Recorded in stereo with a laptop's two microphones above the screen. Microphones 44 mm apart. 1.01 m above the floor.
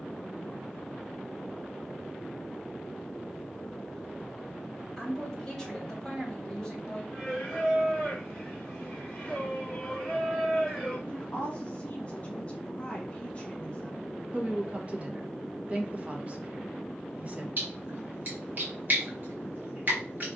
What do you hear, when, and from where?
5.0 s a woman speaking: 5° left (ahead or behind), 1.9 m
7.1 s singing: centre (ahead or behind), 2.5 m
11.1 s a woman speaking: 25° left (ahead or behind), 1.4 m
14.3 s a woman speaking: 35° right (ahead or behind), 0.8 m
17.6 s a splash: 45° right (ahead or behind), 1.4 m